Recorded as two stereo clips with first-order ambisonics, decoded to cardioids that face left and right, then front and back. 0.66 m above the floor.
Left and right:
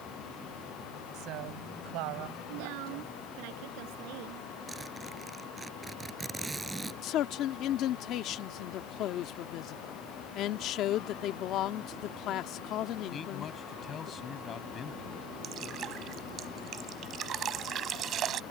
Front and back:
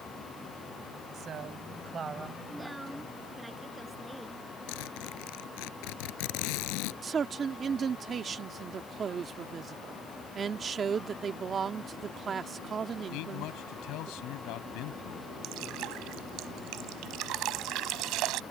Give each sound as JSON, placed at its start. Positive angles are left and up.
{"t": 1.1, "sound": "a woman speaking", "azimuth_deg": -125}
{"t": 2.5, "sound": "a woman speaking", "azimuth_deg": -95}
{"t": 4.7, "sound": "a zipper", "azimuth_deg": -10}
{"t": 7.0, "sound": "a man speaking", "azimuth_deg": 120}
{"t": 13.1, "sound": "a man speaking", "azimuth_deg": 30}
{"t": 15.4, "sound": "dripping", "azimuth_deg": -145}